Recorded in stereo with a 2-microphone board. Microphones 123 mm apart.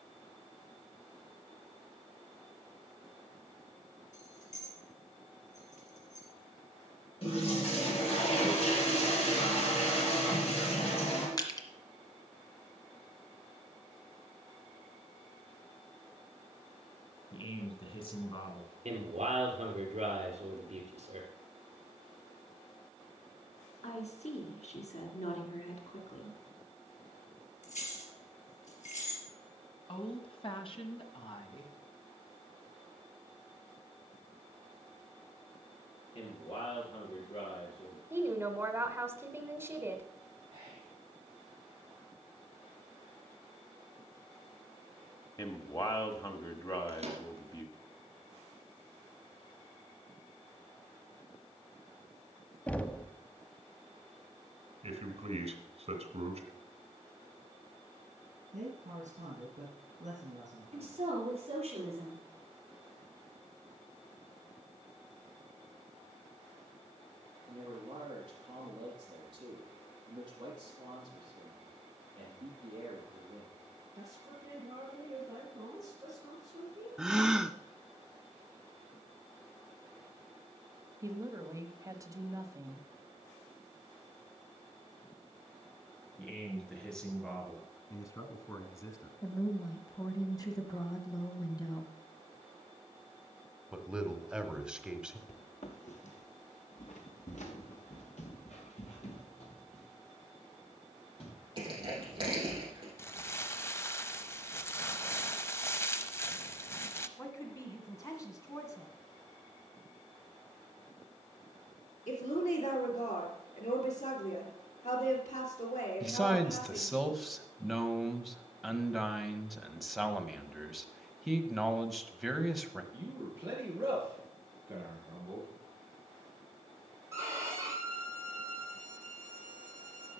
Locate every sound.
4.1 s keys jangling: 75° left (ahead or behind), 4.5 m
7.2 s a toilet flushing: 50° left (ahead or behind), 6.5 m
11.4 s crushing: 30° left (ahead or behind), 1.5 m
17.3 s a man speaking: 45° left (ahead or behind), 3 m
18.9 s a man speaking: 60° right (ahead or behind), 4 m
23.8 s a woman speaking: 65° left (ahead or behind), 3 m
27.6 s keys jangling: 75° left (ahead or behind), 3 m
29.9 s a woman speaking: 50° left (ahead or behind), 1.7 m
36.1 s a man speaking: 50° left (ahead or behind), 5.5 m
38.1 s a woman speaking: 20° right (ahead or behind), 1.1 m
40.5 s whispering: 25° right (ahead or behind), 6 m
45.4 s a man speaking: 30° left (ahead or behind), 1.3 m
46.9 s a microwave: 60° right (ahead or behind), 2.5 m
52.7 s knocking: 10° left (ahead or behind), 0.7 m
54.8 s a man speaking: 60° right (ahead or behind), 2 m
58.5 s a man speaking: 75° right (ahead or behind), 5 m
60.7 s a woman speaking: 55° right (ahead or behind), 5 m
67.5 s a man speaking: 35° right (ahead or behind), 6.5 m
74.0 s a woman speaking: 30° right (ahead or behind), 6.5 m
77.0 s a gasp: 5° right (ahead or behind), 0.7 m
81.0 s a woman speaking: 25° right (ahead or behind), 1.2 m
86.2 s a man speaking: 5° left (ahead or behind), 3 m
87.9 s a man speaking: 30° left (ahead or behind), 1.8 m
89.2 s a woman speaking: 30° left (ahead or behind), 1.8 m
93.7 s a man speaking: 5° right (ahead or behind), 1.2 m
95.3 s footsteps: 70° left (ahead or behind), 1.9 m; by 102.6 s 50° left (ahead or behind), 5.5 m
101.6 s crushing: 35° right (ahead or behind), 5 m
103.0 s crumpling: 20° left (ahead or behind), 0.6 m
107.2 s a woman speaking: 25° left (ahead or behind), 2 m
112.1 s a woman speaking: 75° left (ahead or behind), 4 m
116.0 s a man speaking: centre (ahead or behind), 1.0 m
122.9 s a man speaking: 20° right (ahead or behind), 4.5 m
127.1 s a violin: 20° right (ahead or behind), 3.5 m